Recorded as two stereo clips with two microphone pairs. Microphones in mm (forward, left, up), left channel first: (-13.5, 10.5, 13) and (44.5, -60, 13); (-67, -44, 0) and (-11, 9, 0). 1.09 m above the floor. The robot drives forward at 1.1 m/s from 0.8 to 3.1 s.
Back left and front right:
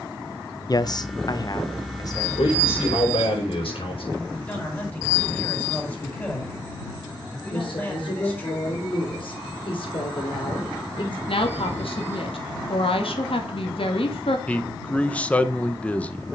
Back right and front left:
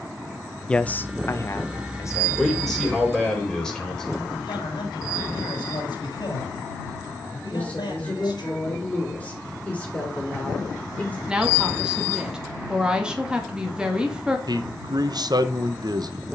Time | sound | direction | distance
0.7 | a man speaking | 155° left | 0.6 m
2.4 | a man speaking | 130° left | 4 m
4.3 | a man speaking | 160° right | 5 m
7.5 | a woman speaking | 150° left | 4.5 m
11.3 | a woman speaking | 120° left | 2 m
14.5 | a man speaking | 50° left | 0.9 m